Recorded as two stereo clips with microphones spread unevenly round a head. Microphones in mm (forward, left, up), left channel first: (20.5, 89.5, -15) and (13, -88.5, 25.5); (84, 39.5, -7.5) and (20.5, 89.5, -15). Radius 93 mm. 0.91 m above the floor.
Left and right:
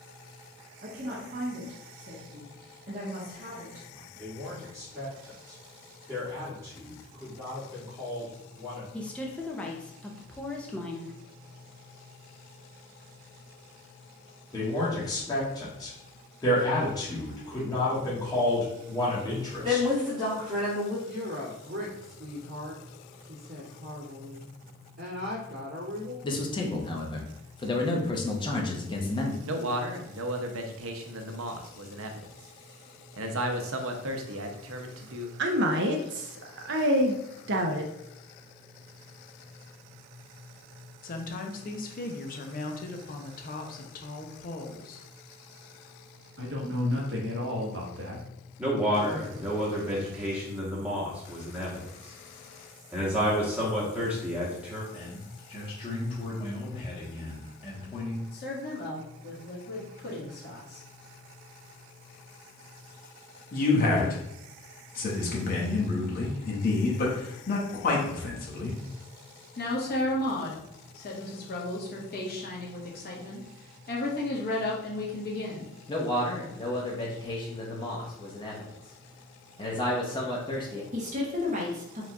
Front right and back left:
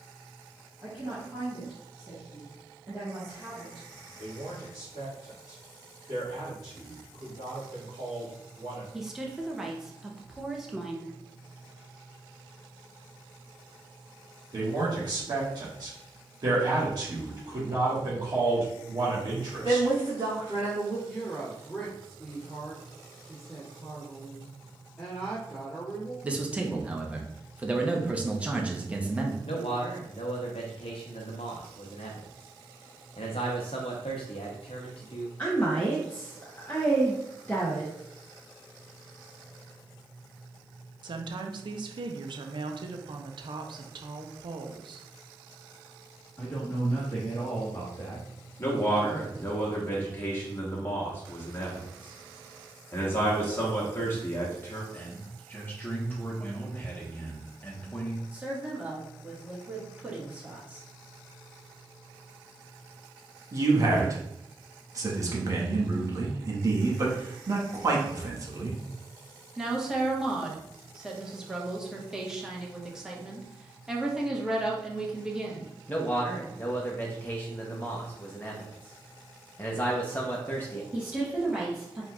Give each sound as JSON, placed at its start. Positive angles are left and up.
{"t": 0.8, "sound": "a woman speaking", "azimuth_deg": -145, "distance_m": 1.3}
{"t": 4.2, "sound": "a man speaking", "azimuth_deg": -175, "distance_m": 2.5}
{"t": 8.9, "sound": "a woman speaking", "azimuth_deg": 85, "distance_m": 0.6}
{"t": 14.5, "sound": "a man speaking", "azimuth_deg": 145, "distance_m": 1.3}
{"t": 19.6, "sound": "a woman speaking", "azimuth_deg": -160, "distance_m": 1.9}
{"t": 21.1, "sound": "a woman speaking", "azimuth_deg": -135, "distance_m": 2.0}
{"t": 26.2, "sound": "a man speaking", "azimuth_deg": 85, "distance_m": 0.8}
{"t": 29.4, "sound": "a man speaking", "azimuth_deg": -80, "distance_m": 0.7}
{"t": 35.4, "sound": "a woman speaking", "azimuth_deg": -120, "distance_m": 0.5}
{"t": 41.0, "sound": "a woman speaking", "azimuth_deg": 125, "distance_m": 0.6}
{"t": 46.4, "sound": "a man speaking", "azimuth_deg": -110, "distance_m": 1.1}
{"t": 48.6, "sound": "a man speaking", "azimuth_deg": 5, "distance_m": 1.0}
{"t": 54.9, "sound": "a man speaking", "azimuth_deg": 30, "distance_m": 1.2}
{"t": 58.3, "sound": "a woman speaking", "azimuth_deg": 75, "distance_m": 1.7}
{"t": 63.5, "sound": "a man speaking", "azimuth_deg": 105, "distance_m": 1.3}
{"t": 69.6, "sound": "a woman speaking", "azimuth_deg": 60, "distance_m": 1.4}
{"t": 75.9, "sound": "a man speaking", "azimuth_deg": 30, "distance_m": 0.8}
{"t": 80.9, "sound": "a woman speaking", "azimuth_deg": -145, "distance_m": 1.0}